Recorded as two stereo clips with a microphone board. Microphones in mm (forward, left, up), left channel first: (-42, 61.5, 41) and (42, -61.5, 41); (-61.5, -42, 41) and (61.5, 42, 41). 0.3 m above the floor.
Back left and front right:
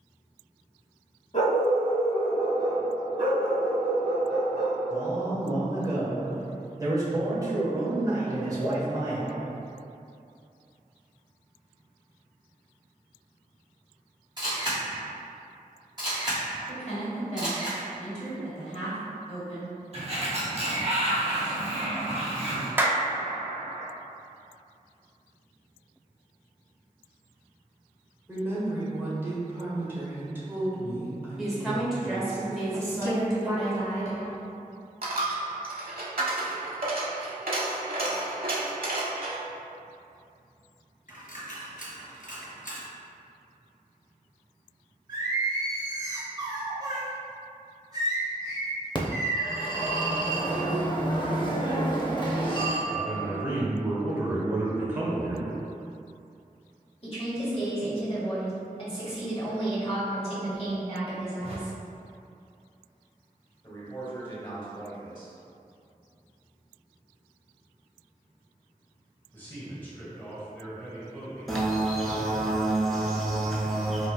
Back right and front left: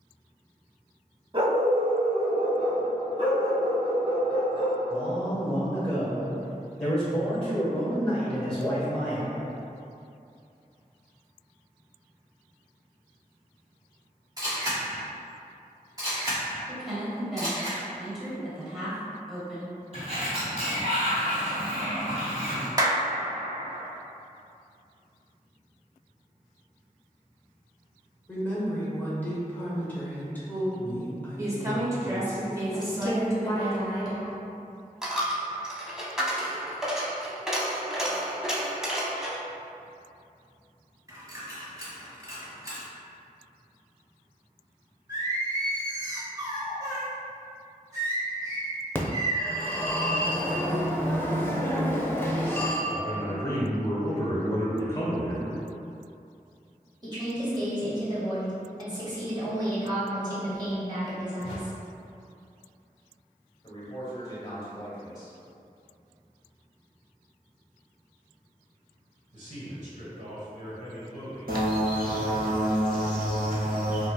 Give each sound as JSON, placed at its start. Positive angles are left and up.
{"t": 1.3, "sound": "a dog barking", "azimuth_deg": 90, "distance_m": 0.7}
{"t": 4.9, "sound": "a man speaking", "azimuth_deg": -70, "distance_m": 1.3}
{"t": 8.6, "sound": "a pop", "azimuth_deg": 145, "distance_m": 1.3}
{"t": 14.4, "sound": "a camera shutter", "azimuth_deg": -15, "distance_m": 1.9}
{"t": 16.7, "sound": "a woman speaking", "azimuth_deg": 125, "distance_m": 1.4}
{"t": 19.9, "sound": "a sliding door", "azimuth_deg": -10, "distance_m": 1.6}
{"t": 22.8, "sound": "a clap", "azimuth_deg": 5, "distance_m": 0.7}
{"t": 28.3, "sound": "a woman speaking", "azimuth_deg": -95, "distance_m": 1.0}
{"t": 31.4, "sound": "a woman speaking", "azimuth_deg": 35, "distance_m": 0.9}
{"t": 32.7, "sound": "a woman speaking", "azimuth_deg": -110, "distance_m": 1.1}
{"t": 35.0, "sound": "a dropped coin", "azimuth_deg": -50, "distance_m": 0.8}
{"t": 41.1, "sound": "a dropped coin", "azimuth_deg": 105, "distance_m": 1.7}
{"t": 45.1, "sound": "singing", "azimuth_deg": -10, "distance_m": 1.3}
{"t": 49.0, "sound": "a phone ringing", "azimuth_deg": 150, "distance_m": 0.5}
{"t": 52.9, "sound": "a man speaking", "azimuth_deg": -110, "distance_m": 1.0}
{"t": 57.0, "sound": "a woman speaking", "azimuth_deg": 90, "distance_m": 1.4}
{"t": 61.4, "sound": "a whoosh", "azimuth_deg": -95, "distance_m": 0.8}
{"t": 63.6, "sound": "a man speaking", "azimuth_deg": 160, "distance_m": 1.4}
{"t": 69.3, "sound": "a man speaking", "azimuth_deg": 50, "distance_m": 1.3}
{"t": 71.5, "sound": "a bird", "azimuth_deg": 35, "distance_m": 0.8}